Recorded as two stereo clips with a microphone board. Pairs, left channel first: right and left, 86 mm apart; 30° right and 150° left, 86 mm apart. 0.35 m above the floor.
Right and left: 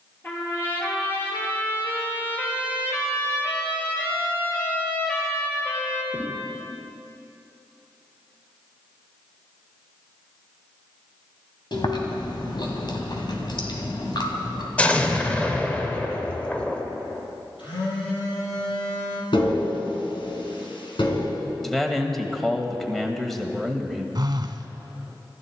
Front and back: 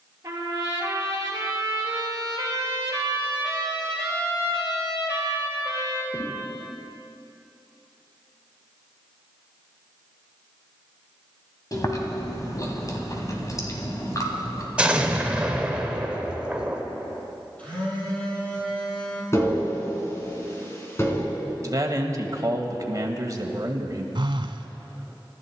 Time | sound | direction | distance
0.2 | a trumpet | 155° right | 3.5 m
6.1 | a thud | 40° left | 3.5 m
11.7 | chewing | 75° right | 2.5 m
14.8 | an explosion | 145° right | 1.3 m
17.6 | a phone buzzing | 105° right | 5.5 m
19.3 | tapping | 90° right | 3.5 m
21.6 | a man speaking | 175° right | 1.8 m
24.1 | a phone buzzing | 125° left | 0.8 m